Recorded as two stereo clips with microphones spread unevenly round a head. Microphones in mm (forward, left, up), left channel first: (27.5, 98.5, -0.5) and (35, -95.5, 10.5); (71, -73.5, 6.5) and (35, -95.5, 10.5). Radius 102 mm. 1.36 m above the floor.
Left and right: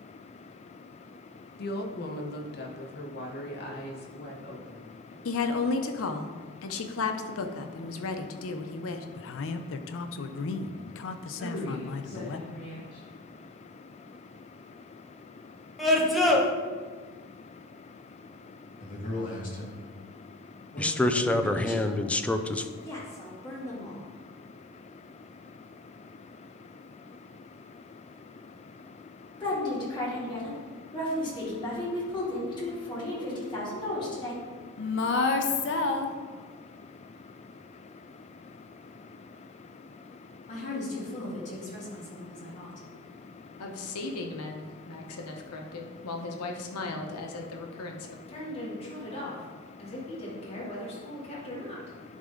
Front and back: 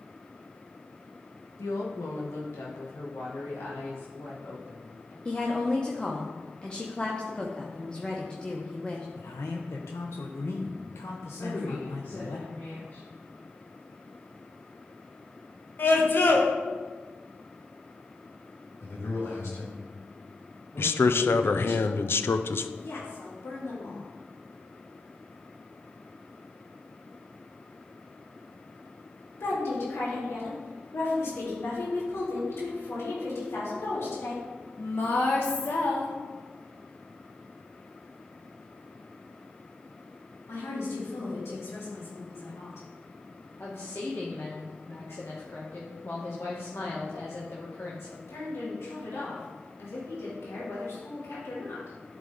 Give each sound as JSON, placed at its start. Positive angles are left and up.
{"t": 1.6, "sound": "a woman speaking", "azimuth_deg": 55, "distance_m": 0.8}
{"t": 5.2, "sound": "a woman speaking", "azimuth_deg": 115, "distance_m": 0.8}
{"t": 9.2, "sound": "a man speaking", "azimuth_deg": 75, "distance_m": 0.7}
{"t": 11.4, "sound": "a woman speaking", "azimuth_deg": 65, "distance_m": 3.0}
{"t": 15.8, "sound": "a scream", "azimuth_deg": 5, "distance_m": 1.5}
{"t": 18.8, "sound": "a man speaking", "azimuth_deg": 45, "distance_m": 2.0}
{"t": 20.8, "sound": "a man speaking", "azimuth_deg": 10, "distance_m": 0.5}
{"t": 22.8, "sound": "a woman speaking", "azimuth_deg": 20, "distance_m": 2.5}
{"t": 29.4, "sound": "a woman speaking", "azimuth_deg": 25, "distance_m": 3.5}
{"t": 34.8, "sound": "a woman speaking", "azimuth_deg": 75, "distance_m": 1.0}
{"t": 40.5, "sound": "a woman speaking", "azimuth_deg": 40, "distance_m": 3.0}
{"t": 43.6, "sound": "a woman speaking", "azimuth_deg": 100, "distance_m": 1.0}
{"t": 48.3, "sound": "a woman speaking", "azimuth_deg": 35, "distance_m": 2.5}